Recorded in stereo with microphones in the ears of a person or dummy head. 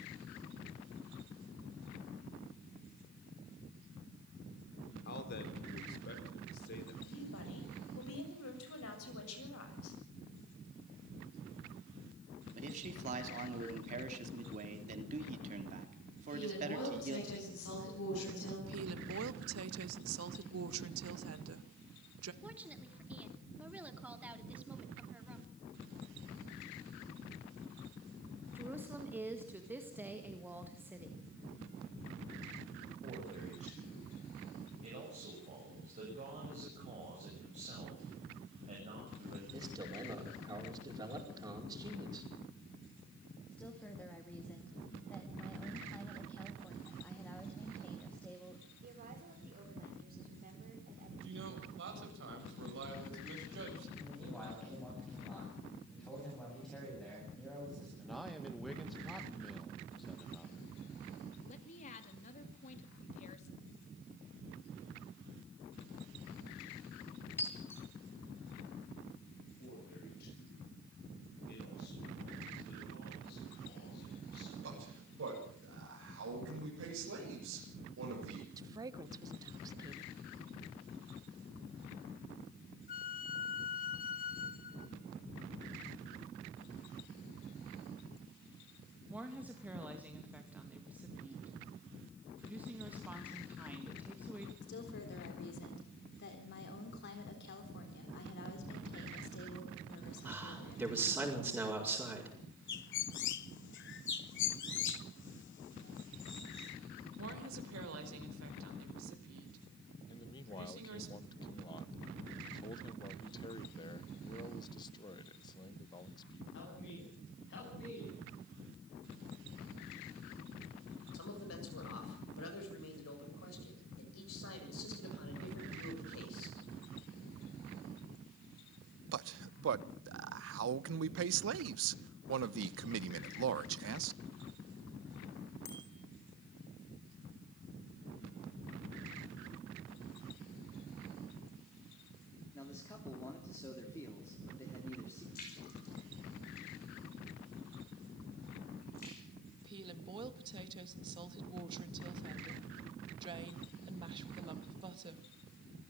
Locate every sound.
5.0 s a man speaking: 60° left (ahead or behind), 4 m
7.0 s a woman speaking: 90° left, 7 m
12.6 s a man speaking: 40° right (ahead or behind), 3.5 m
16.3 s a woman speaking: 85° left, 9.5 m
18.7 s a woman speaking: 85° right, 1.7 m
22.4 s a woman speaking: 5° right (ahead or behind), 3 m
28.6 s a woman speaking: 10° right (ahead or behind), 1.8 m
33.0 s a man speaking: 40° right (ahead or behind), 7.5 m
39.5 s a man speaking: 20° right (ahead or behind), 5.5 m
43.5 s a woman speaking: 10° left (ahead or behind), 3 m
48.8 s a woman speaking: 50° right (ahead or behind), 5.5 m
51.2 s a man speaking: 70° right (ahead or behind), 7.5 m
54.0 s a man speaking: centre (ahead or behind), 8 m
58.0 s a man speaking: 5° left (ahead or behind), 1.6 m
61.5 s a woman speaking: 45° left (ahead or behind), 3 m
67.4 s breaking glass: 15° left (ahead or behind), 3.5 m
69.6 s a man speaking: 60° left (ahead or behind), 9.5 m
74.6 s a man speaking: 75° right (ahead or behind), 8 m
78.6 s a woman speaking: 20° right (ahead or behind), 1.2 m
82.9 s a flute: 40° left (ahead or behind), 0.6 m
89.1 s a woman speaking: 10° right (ahead or behind), 2.5 m
94.6 s a woman speaking: 60° left (ahead or behind), 3.5 m
100.2 s a man speaking: 5° right (ahead or behind), 5.5 m
102.7 s a bird: 55° left (ahead or behind), 0.7 m
107.2 s a woman speaking: 80° right, 4.5 m
110.1 s a man speaking: 25° left (ahead or behind), 1.1 m
116.5 s a man speaking: 65° left (ahead or behind), 9.5 m
121.1 s a man speaking: 85° left, 8 m
129.1 s a man speaking: 70° right (ahead or behind), 0.8 m
135.7 s a bicycle bell: 50° left (ahead or behind), 4 m
142.5 s a man speaking: 20° left (ahead or behind), 3 m
145.3 s a splash: 45° left (ahead or behind), 6 m
149.6 s a woman speaking: 20° right (ahead or behind), 2 m